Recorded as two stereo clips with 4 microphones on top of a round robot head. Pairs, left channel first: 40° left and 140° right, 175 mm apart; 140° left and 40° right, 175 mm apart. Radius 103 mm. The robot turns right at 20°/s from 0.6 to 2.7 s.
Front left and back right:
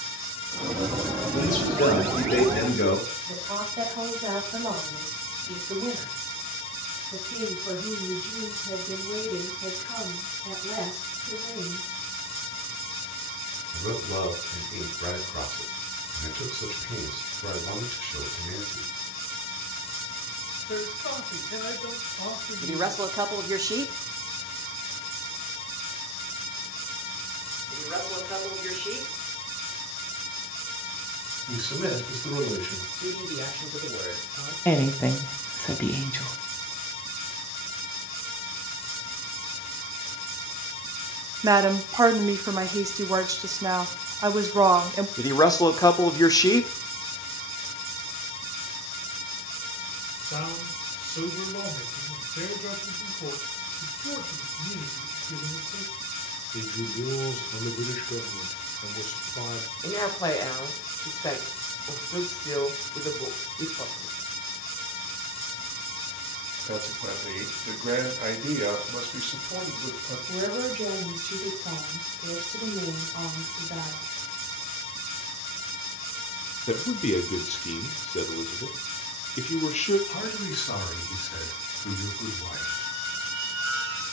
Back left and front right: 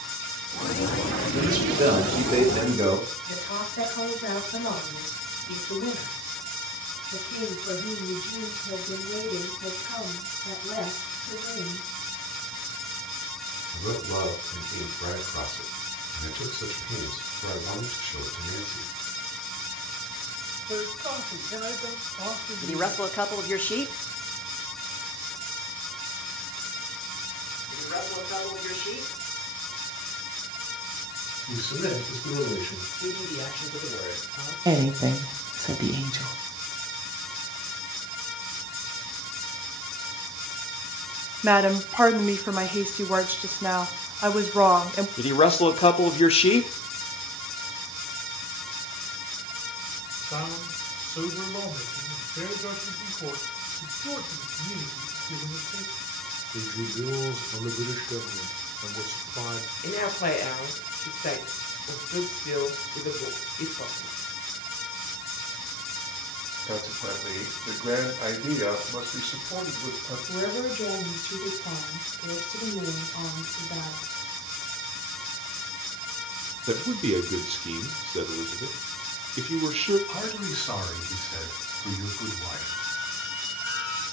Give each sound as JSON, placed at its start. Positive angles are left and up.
{"t": 1.3, "sound": "a man speaking", "azimuth_deg": -5, "distance_m": 2.5}
{"t": 3.3, "sound": "a woman speaking", "azimuth_deg": 160, "distance_m": 4.5}
{"t": 7.1, "sound": "a woman speaking", "azimuth_deg": 115, "distance_m": 4.5}
{"t": 13.7, "sound": "a man speaking", "azimuth_deg": -160, "distance_m": 6.5}
{"t": 20.7, "sound": "a man speaking", "azimuth_deg": 30, "distance_m": 2.0}
{"t": 22.6, "sound": "a man speaking", "azimuth_deg": -155, "distance_m": 1.0}
{"t": 27.7, "sound": "a man speaking", "azimuth_deg": 130, "distance_m": 6.0}
{"t": 31.5, "sound": "a man speaking", "azimuth_deg": 130, "distance_m": 4.0}
{"t": 32.9, "sound": "a man speaking", "azimuth_deg": -170, "distance_m": 5.0}
{"t": 34.6, "sound": "a woman speaking", "azimuth_deg": -25, "distance_m": 0.8}
{"t": 41.4, "sound": "a woman speaking", "azimuth_deg": -100, "distance_m": 0.9}
{"t": 45.2, "sound": "a man speaking", "azimuth_deg": 100, "distance_m": 1.0}
{"t": 50.2, "sound": "a man speaking", "azimuth_deg": 65, "distance_m": 3.0}
{"t": 56.5, "sound": "a man speaking", "azimuth_deg": 25, "distance_m": 1.8}
{"t": 59.8, "sound": "a woman speaking", "azimuth_deg": 105, "distance_m": 1.8}
{"t": 66.7, "sound": "a man speaking", "azimuth_deg": -105, "distance_m": 2.5}
{"t": 70.3, "sound": "a woman speaking", "azimuth_deg": 180, "distance_m": 2.5}
{"t": 76.7, "sound": "a man speaking", "azimuth_deg": 5, "distance_m": 1.0}
{"t": 80.1, "sound": "a man speaking", "azimuth_deg": 60, "distance_m": 3.0}
{"t": 82.6, "sound": "a squeak", "azimuth_deg": -150, "distance_m": 2.0}